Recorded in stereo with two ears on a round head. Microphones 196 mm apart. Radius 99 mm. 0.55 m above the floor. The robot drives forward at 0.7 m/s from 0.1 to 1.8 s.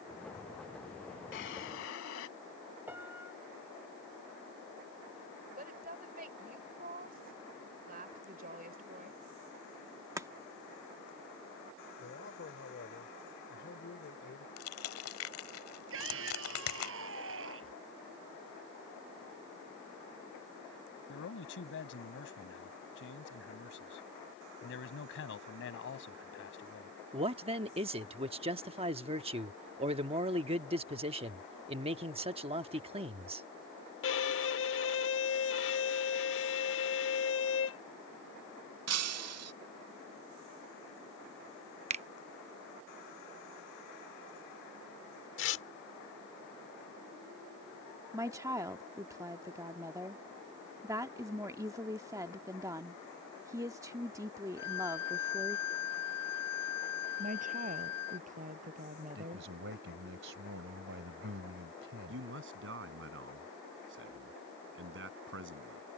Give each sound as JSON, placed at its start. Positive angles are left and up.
{"t": 1.3, "sound": "a drawer", "side_deg": 50}
{"t": 2.9, "sound": "a piano", "side_deg": -10}
{"t": 5.5, "sound": "a woman speaking", "side_deg": -40}
{"t": 10.2, "sound": "chopping", "side_deg": -15}
{"t": 12.0, "sound": "a man speaking", "side_deg": 55}
{"t": 14.6, "sound": "crushing", "side_deg": 75}
{"t": 15.9, "sound": "a shout", "side_deg": -70}
{"t": 21.1, "sound": "a man speaking", "side_deg": 65}
{"t": 27.1, "sound": "a man speaking", "side_deg": -25}
{"t": 34.0, "sound": "a violin", "side_deg": 60}
{"t": 38.9, "sound": "breaking glass", "side_deg": -75}
{"t": 41.9, "sound": "a finger snap", "side_deg": -30}
{"t": 45.4, "sound": "tearing paper", "side_deg": 60}
{"t": 48.1, "sound": "a woman speaking", "side_deg": -15}
{"t": 54.6, "sound": "a violin", "side_deg": 80}
{"t": 57.2, "sound": "a woman speaking", "side_deg": -40}
{"t": 59.1, "sound": "a man speaking", "side_deg": -60}
{"t": 62.1, "sound": "a man speaking", "side_deg": -65}